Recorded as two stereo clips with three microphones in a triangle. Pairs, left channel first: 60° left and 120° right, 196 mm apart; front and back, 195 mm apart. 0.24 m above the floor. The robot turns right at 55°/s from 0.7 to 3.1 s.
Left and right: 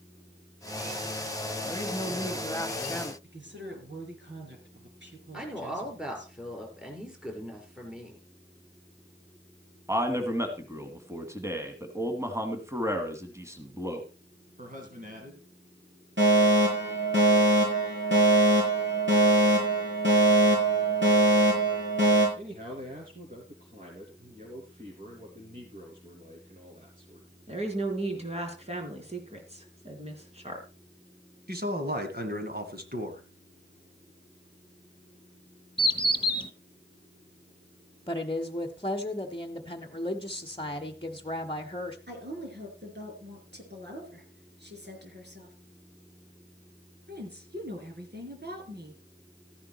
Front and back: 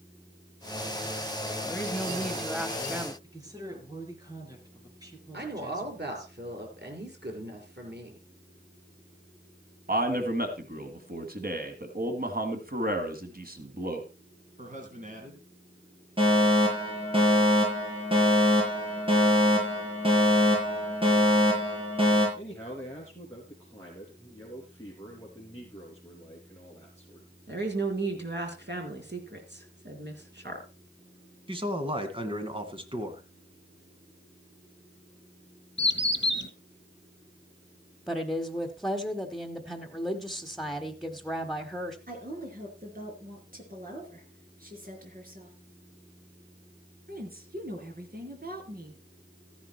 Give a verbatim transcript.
There is no need to ask them. I consider it worthy conduct of a pupil. I know all about Philip, and he's good enough for me. I never met the girl before today, but old Mohammed Ferreira is a decent bloke. Her husband added. Anyhow, they asked him about the climate and yellow fever and what the Negroes were like and all that sort of thing. There is no need to ask family secrets, said Miss Sharp. He saw a light under an office door. But it is with pleasure that the Independent Religious Society gives Rabbi Hirsch. I only hope the boat won't tipple over, she said to herself. Prince, you know everything about me.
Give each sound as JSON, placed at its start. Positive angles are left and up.
{"t": 1.6, "sound": "a woman speaking", "azimuth_deg": 45, "distance_m": 0.9}
{"t": 3.2, "sound": "a woman speaking", "azimuth_deg": -110, "distance_m": 4.5}
{"t": 5.3, "sound": "a woman speaking", "azimuth_deg": 155, "distance_m": 4.5}
{"t": 9.9, "sound": "a man speaking", "azimuth_deg": 170, "distance_m": 2.0}
{"t": 14.6, "sound": "a man speaking", "azimuth_deg": -150, "distance_m": 2.5}
{"t": 16.2, "sound": "a fire alarm", "azimuth_deg": -120, "distance_m": 8.5}
{"t": 22.4, "sound": "a man speaking", "azimuth_deg": -75, "distance_m": 3.0}
{"t": 27.5, "sound": "a woman speaking", "azimuth_deg": -175, "distance_m": 3.5}
{"t": 31.5, "sound": "a man speaking", "azimuth_deg": -125, "distance_m": 1.8}
{"t": 35.8, "sound": "a bird", "azimuth_deg": -5, "distance_m": 1.3}
{"t": 38.1, "sound": "a woman speaking", "azimuth_deg": 90, "distance_m": 1.1}
{"t": 42.1, "sound": "a woman speaking", "azimuth_deg": -145, "distance_m": 4.5}
{"t": 47.1, "sound": "a woman speaking", "azimuth_deg": -145, "distance_m": 3.0}